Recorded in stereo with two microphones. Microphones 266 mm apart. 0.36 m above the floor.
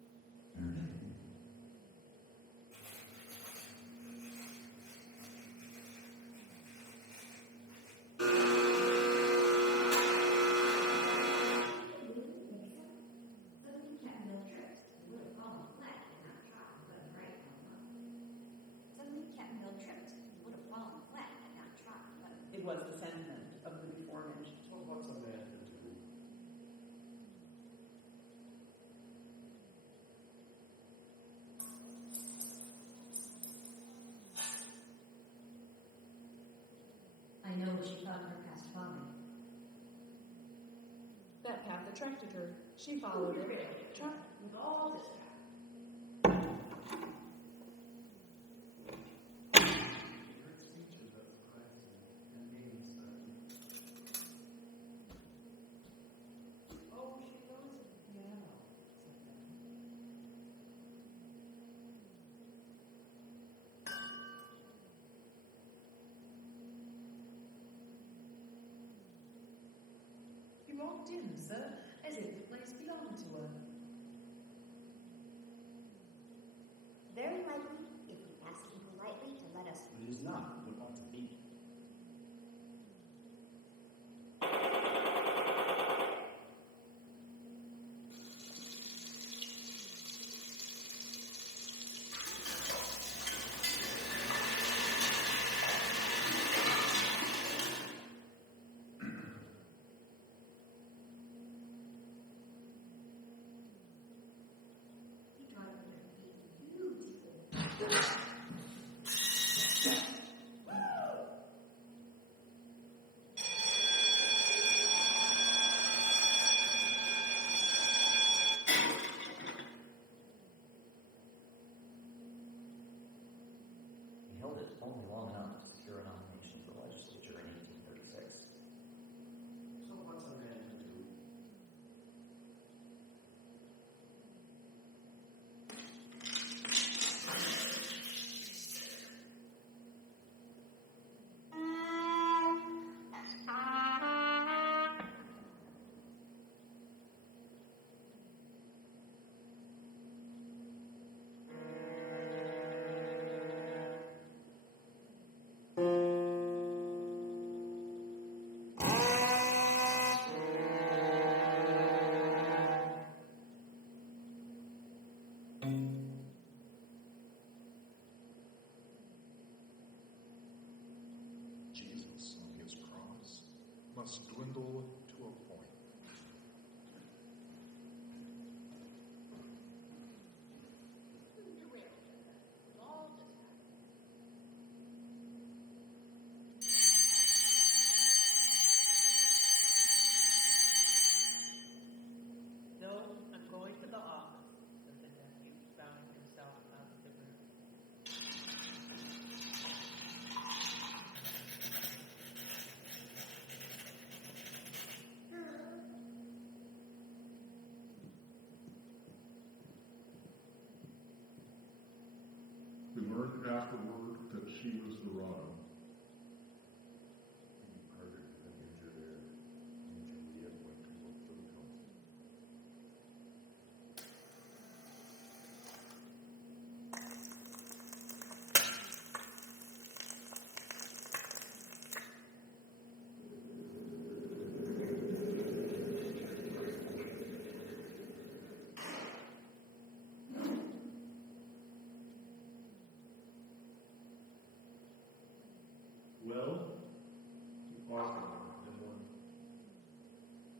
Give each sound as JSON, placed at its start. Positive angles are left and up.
{"t": 0.5, "sound": "breathing", "side_deg": 80, "distance_m": 3.5}
{"t": 2.7, "sound": "writing", "side_deg": 85, "distance_m": 4.0}
{"t": 8.2, "sound": "a blender", "side_deg": 70, "distance_m": 3.0}
{"t": 11.7, "sound": "a woman speaking", "side_deg": 75, "distance_m": 4.0}
{"t": 13.6, "sound": "a woman speaking", "side_deg": 45, "distance_m": 3.0}
{"t": 18.9, "sound": "a woman speaking", "side_deg": 40, "distance_m": 2.0}
{"t": 22.5, "sound": "a woman speaking", "side_deg": 10, "distance_m": 1.5}
{"t": 24.6, "sound": "a man speaking", "side_deg": 35, "distance_m": 1.6}
{"t": 31.6, "sound": "scissors", "side_deg": 15, "distance_m": 2.0}
{"t": 37.4, "sound": "a woman speaking", "side_deg": 35, "distance_m": 2.5}
{"t": 41.4, "sound": "a woman speaking", "side_deg": 15, "distance_m": 1.0}
{"t": 43.1, "sound": "a woman speaking", "side_deg": 30, "distance_m": 3.0}
{"t": 46.2, "sound": "a door slam", "side_deg": -25, "distance_m": 0.7}
{"t": 50.3, "sound": "a man speaking", "side_deg": 40, "distance_m": 3.5}
{"t": 53.5, "sound": "cutlery clinking", "side_deg": -40, "distance_m": 0.6}
{"t": 55.1, "sound": "a whoosh", "side_deg": 20, "distance_m": 1.0}
{"t": 56.9, "sound": "a woman speaking", "side_deg": 30, "distance_m": 4.0}
{"t": 63.9, "sound": "a chime", "side_deg": 50, "distance_m": 1.4}
{"t": 70.7, "sound": "a woman speaking", "side_deg": 35, "distance_m": 2.0}
{"t": 77.1, "sound": "a woman speaking", "side_deg": -25, "distance_m": 1.3}
{"t": 79.9, "sound": "a man speaking", "side_deg": 20, "distance_m": 1.3}
{"t": 84.4, "sound": "a gunshot", "side_deg": 20, "distance_m": 1.8}
{"t": 88.1, "sound": "frying", "side_deg": 20, "distance_m": 0.8}
{"t": 92.1, "sound": "frying", "side_deg": 50, "distance_m": 1.6}
{"t": 99.0, "sound": "throat clearing", "side_deg": 70, "distance_m": 2.0}
{"t": 105.4, "sound": "a woman speaking", "side_deg": 65, "distance_m": 3.0}
{"t": 107.5, "sound": "a dog barking", "side_deg": 40, "distance_m": 3.0}
{"t": 109.0, "sound": "a drill", "side_deg": 55, "distance_m": 3.0}
{"t": 110.7, "sound": "a shout", "side_deg": 50, "distance_m": 1.8}
{"t": 113.4, "sound": "a bell", "side_deg": -30, "distance_m": 0.6}
{"t": 118.7, "sound": "breaking glass", "side_deg": 50, "distance_m": 0.5}
{"t": 124.3, "sound": "a man speaking", "side_deg": 10, "distance_m": 1.7}
{"t": 129.8, "sound": "a man speaking", "side_deg": 45, "distance_m": 2.5}
{"t": 135.7, "sound": "a rattle", "side_deg": 45, "distance_m": 1.1}
{"t": 137.2, "sound": "a crack", "side_deg": 60, "distance_m": 3.5}
{"t": 141.5, "sound": "a shout", "side_deg": 25, "distance_m": 1.8}
{"t": 143.5, "sound": "a trumpet", "side_deg": 65, "distance_m": 0.6}
{"t": 145.0, "sound": "an explosion", "side_deg": 0, "distance_m": 0.6}
{"t": 151.5, "sound": "a violin", "side_deg": 50, "distance_m": 1.2}
{"t": 155.8, "sound": "a guitar", "side_deg": 50, "distance_m": 3.5}
{"t": 158.8, "sound": "a drill", "side_deg": 10, "distance_m": 1.0}
{"t": 160.2, "sound": "a violin", "side_deg": 70, "distance_m": 3.0}
{"t": 165.6, "sound": "a piano", "side_deg": -20, "distance_m": 0.6}
{"t": 171.7, "sound": "a man speaking", "side_deg": 20, "distance_m": 0.8}
{"t": 175.8, "sound": "footsteps", "side_deg": 75, "distance_m": 4.0}
{"t": 181.4, "sound": "a woman speaking", "side_deg": 15, "distance_m": 1.2}
{"t": 186.6, "sound": "a fire alarm", "side_deg": 30, "distance_m": 2.5}
{"t": 192.8, "sound": "a woman speaking", "side_deg": -5, "distance_m": 1.1}
{"t": 198.1, "sound": "dripping", "side_deg": 30, "distance_m": 1.8}
{"t": 201.2, "sound": "writing", "side_deg": 5, "distance_m": 0.8}
{"t": 205.3, "sound": "a child speaking", "side_deg": 55, "distance_m": 2.0}
{"t": 208.0, "sound": "tapping", "side_deg": 30, "distance_m": 0.9}
{"t": 212.9, "sound": "a man speaking", "side_deg": 20, "distance_m": 2.0}
{"t": 217.6, "sound": "a man speaking", "side_deg": -15, "distance_m": 1.0}
{"t": 224.0, "sound": "a camera shutter", "side_deg": 15, "distance_m": 1.5}
{"t": 226.9, "sound": "frying", "side_deg": -10, "distance_m": 0.6}
{"t": 233.2, "sound": "boiling", "side_deg": 85, "distance_m": 3.5}
{"t": 238.8, "sound": "a gunshot", "side_deg": 70, "distance_m": 1.5}
{"t": 240.3, "sound": "a whoosh", "side_deg": 60, "distance_m": 1.5}
{"t": 246.2, "sound": "a man speaking", "side_deg": 35, "distance_m": 4.0}
{"t": 248.0, "sound": "tapping", "side_deg": 65, "distance_m": 3.0}